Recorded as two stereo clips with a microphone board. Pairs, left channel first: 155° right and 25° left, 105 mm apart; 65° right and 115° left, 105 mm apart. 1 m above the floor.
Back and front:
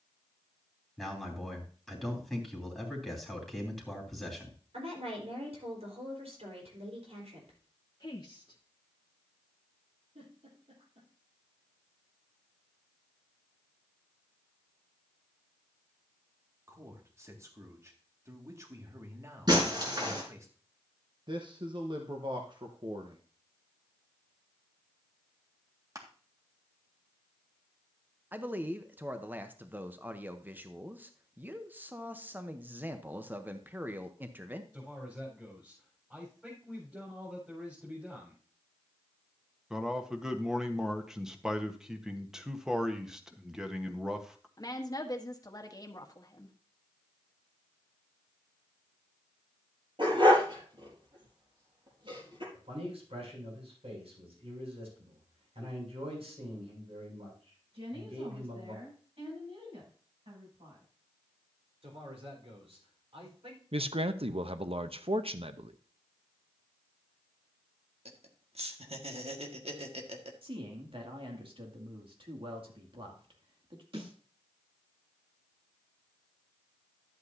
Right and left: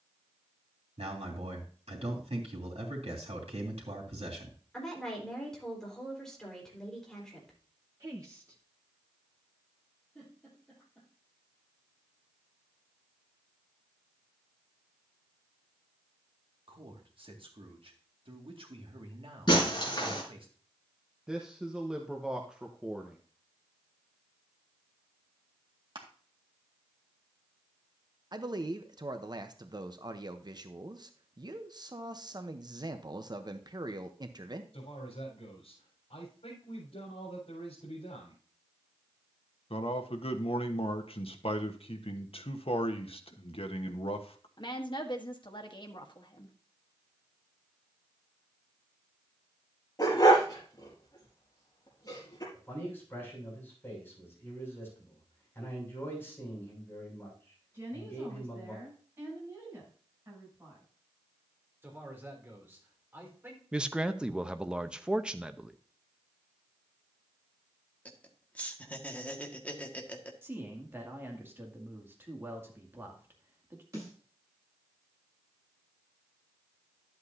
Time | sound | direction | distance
1.0 | a man speaking | 110° left | 3 m
4.7 | a woman speaking | 20° left | 4.5 m
8.0 | a woman speaking | 165° left | 1.1 m
10.2 | a giggle | 20° left | 7.5 m
16.7 | a man speaking | 85° left | 1.9 m
19.5 | breaking glass | 25° right | 3.5 m
21.3 | a man speaking | 35° left | 1.0 m
25.9 | crushing | 75° left | 1.9 m
28.3 | a man speaking | 90° left | 0.8 m
34.7 | a man speaking | 55° right | 4 m
39.7 | a man speaking | 60° right | 1.1 m
44.6 | a woman speaking | 105° right | 1.1 m
50.0 | a dog barking | 10° right | 5.5 m
52.5 | a man speaking | 5° left | 7 m
57.7 | a woman speaking | 45° left | 8 m
61.8 | a man speaking | 45° left | 4 m
63.7 | a man speaking | 35° left | 0.7 m
68.0 | laughter | 10° left | 1.7 m
70.4 | a man speaking | 45° left | 2 m
73.9 | a snare drum | 50° left | 8 m